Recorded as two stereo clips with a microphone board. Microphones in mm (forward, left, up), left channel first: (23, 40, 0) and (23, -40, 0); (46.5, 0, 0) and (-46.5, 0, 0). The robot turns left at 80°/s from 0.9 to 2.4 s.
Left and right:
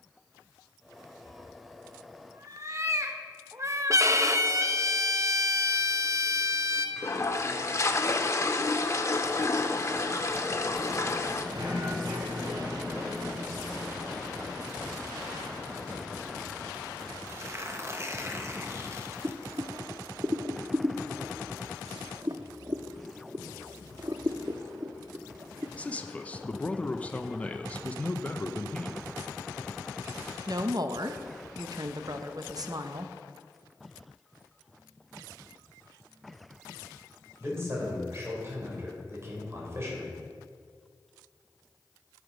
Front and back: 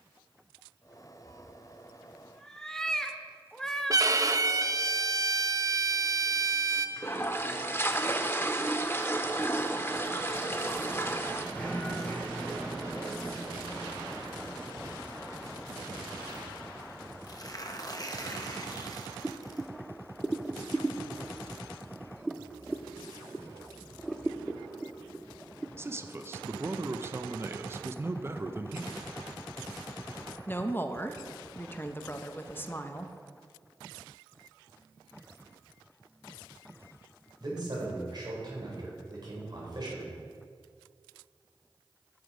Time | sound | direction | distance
1.2 | a cat meowing | 15° left | 0.7 m
3.9 | a violin | 135° right | 0.6 m
7.0 | a toilet flushing | 55° left | 0.7 m
11.6 | knocking | 75° right | 2 m
17.3 | tearing paper | 40° right | 1.0 m
19.2 | boiling | 90° right | 0.6 m
25.8 | a man speaking | 145° left | 0.6 m
30.5 | a woman speaking | 65° right | 0.7 m
37.4 | a man speaking | 145° right | 4 m